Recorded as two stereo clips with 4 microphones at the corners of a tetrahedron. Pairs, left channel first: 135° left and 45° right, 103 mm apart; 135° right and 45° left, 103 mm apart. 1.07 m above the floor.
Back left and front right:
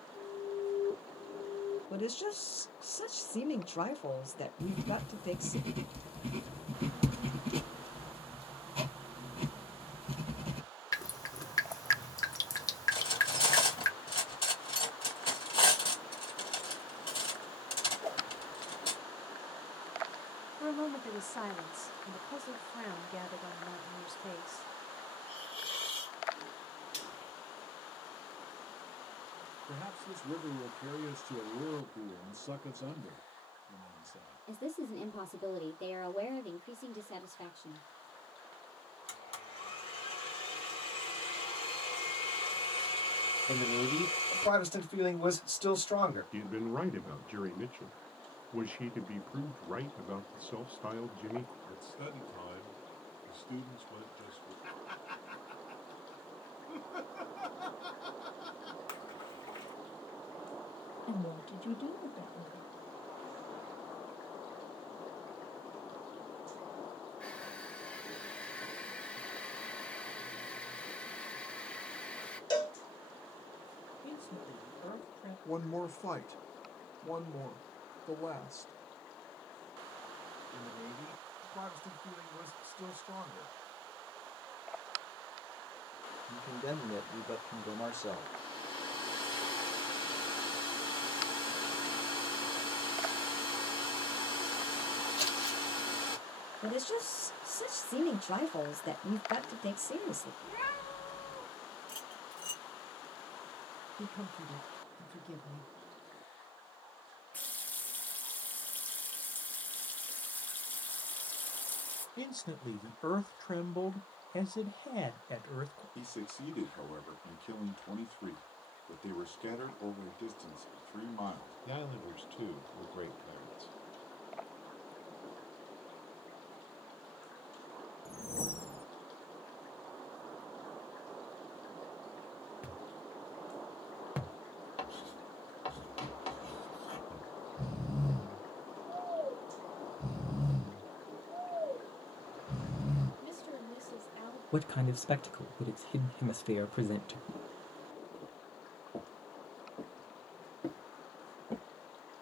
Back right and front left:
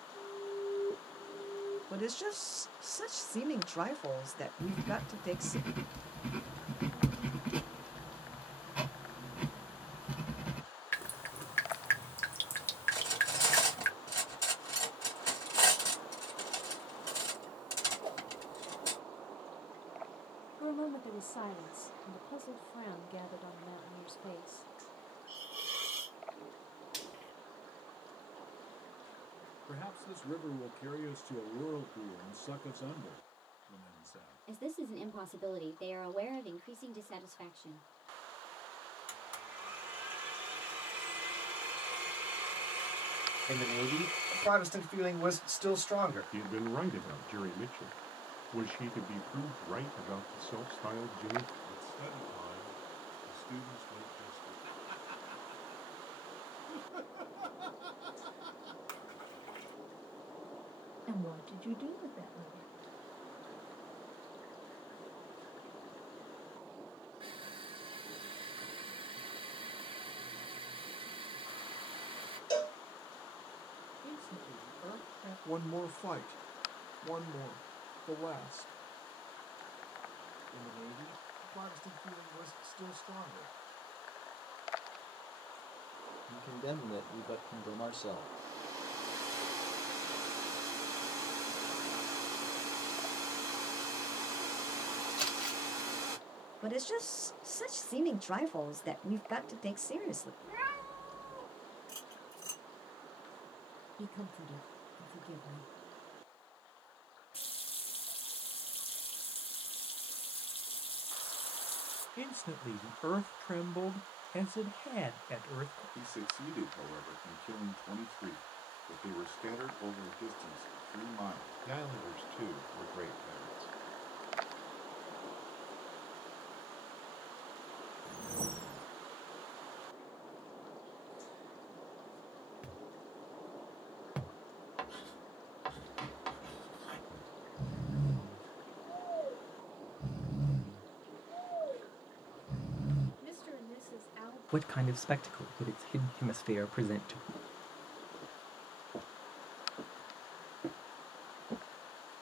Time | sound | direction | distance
0.1 | an alarm | 150° left | 0.8 m
1.9 | a woman speaking | 135° left | 0.6 m
4.6 | writing | 30° right | 0.8 m
10.9 | dripping | 170° left | 0.6 m
12.9 | cutlery clinking | 165° left | 2.5 m
18.0 | a whoosh | 10° left | 1.0 m
20.6 | a woman speaking | 135° right | 0.7 m
25.3 | a hiss | 115° left | 2.5 m
26.9 | frying | 135° left | 1.7 m
29.7 | a man speaking | 80° right | 0.8 m
34.5 | a woman speaking | 140° left | 2 m
39.1 | a blender | 120° left | 1.7 m
43.5 | a man speaking | 125° left | 2.5 m
46.3 | a man speaking | 5° right | 0.5 m
51.7 | a man speaking | 105° left | 1.8 m
54.6 | laughter | 45° left | 0.9 m
58.9 | a splash | 175° left | 1.5 m
61.1 | a woman speaking | 125° left | 1.2 m
67.2 | crushing | 60° left | 0.6 m
72.5 | a cowbell | straight behind | 1.3 m
74.0 | a man speaking | 155° left | 1.3 m
75.5 | a woman speaking | 170° left | 0.7 m
80.5 | a man speaking | 25° left | 0.7 m
86.3 | a man speaking | 165° right | 1.0 m
88.4 | a hair dryer | 105° left | 1.7 m
95.2 | crumpling | 145° left | 2 m
96.6 | a woman speaking | 140° left | 0.6 m
100.4 | a cat meowing | 120° left | 2.5 m
101.9 | cutlery clinking | 165° left | 2 m
104.0 | a woman speaking | 55° left | 0.8 m
107.3 | a running tap | 150° right | 0.6 m
112.2 | a man speaking | 160° left | 0.6 m
116.0 | a man speaking | 120° left | 1.5 m
121.7 | a man speaking | 120° left | 0.6 m
128.1 | a whoosh | 145° left | 0.7 m
132.6 | a thud | 5° right | 0.8 m
134.8 | writing | 140° left | 1.7 m
137.1 | snoring | 90° right | 1.3 m
143.2 | a woman speaking | 155° left | 2.0 m
144.5 | a man speaking | 145° left | 0.5 m
147.3 | footsteps | 160° left | 2.5 m